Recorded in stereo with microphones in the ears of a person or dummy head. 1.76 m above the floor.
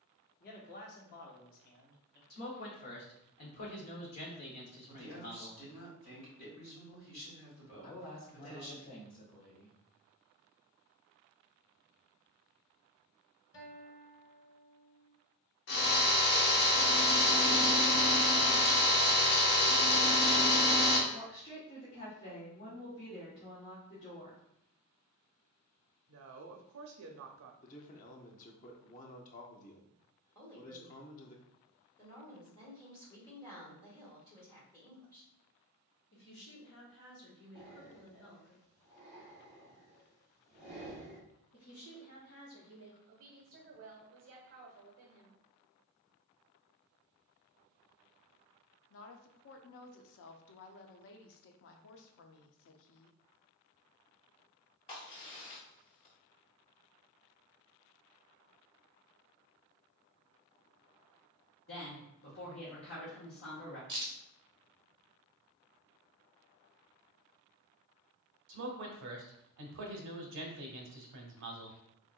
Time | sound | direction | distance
0.4 | a man speaking | 50° left (ahead or behind) | 1.1 m
2.3 | a man speaking | 50° left (ahead or behind) | 1.0 m
4.9 | a man speaking | 70° left (ahead or behind) | 1.9 m
7.8 | a man speaking | 40° left (ahead or behind) | 1.0 m
13.5 | a guitar | 20° left (ahead or behind) | 1.0 m
15.7 | a drill | 65° left (ahead or behind) | 0.7 m
21.1 | a woman speaking | 40° left (ahead or behind) | 1.2 m
26.1 | a woman speaking | 75° right (ahead or behind) | 0.6 m
27.6 | a man speaking | 45° left (ahead or behind) | 0.7 m
30.4 | a woman speaking | 20° left (ahead or behind) | 1.4 m
36.1 | a woman speaking | 70° left (ahead or behind) | 1.5 m
37.5 | breathing | 5° left (ahead or behind) | 1.1 m
41.5 | a woman speaking | 65° left (ahead or behind) | 1.7 m
43.1 | a woman speaking | 45° right (ahead or behind) | 0.8 m
48.9 | a woman speaking | 70° left (ahead or behind) | 0.5 m
54.9 | a crack | 30° left (ahead or behind) | 1.4 m
61.7 | a woman speaking | 65° left (ahead or behind) | 1.3 m
63.9 | a crack | 25° right (ahead or behind) | 0.7 m
68.5 | a man speaking | 65° right (ahead or behind) | 0.8 m